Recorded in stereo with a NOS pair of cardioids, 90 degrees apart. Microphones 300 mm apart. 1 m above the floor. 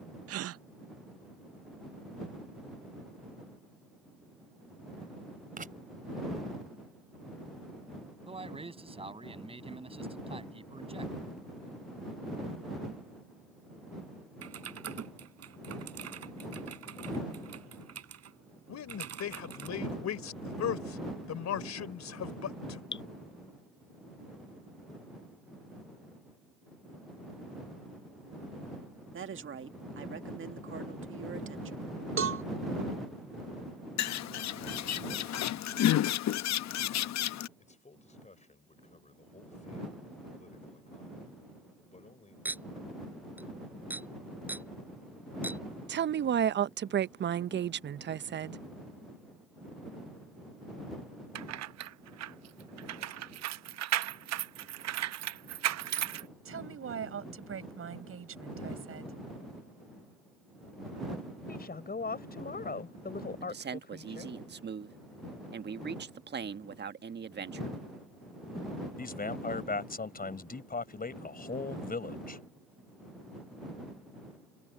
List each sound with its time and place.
0.3 s a gasp: 55° right
5.6 s writing: 25° right
8.3 s a man speaking: 20° right
14.4 s typing on a keyboard: 55° right
18.7 s a man speaking: 65° left
22.9 s dripping: 40° left
29.1 s a woman speaking: 45° right
32.2 s a cowbell: 45° right
34.0 s a bird: 65° left
37.6 s a man speaking: 25° left
42.5 s a clink: 5° right
45.9 s a woman speaking: 40° right
51.4 s keys jangling: 60° right
56.5 s a woman speaking: 45° right
61.5 s a woman speaking: 30° left
63.4 s a man speaking: 35° right
69.0 s a man speaking: 30° left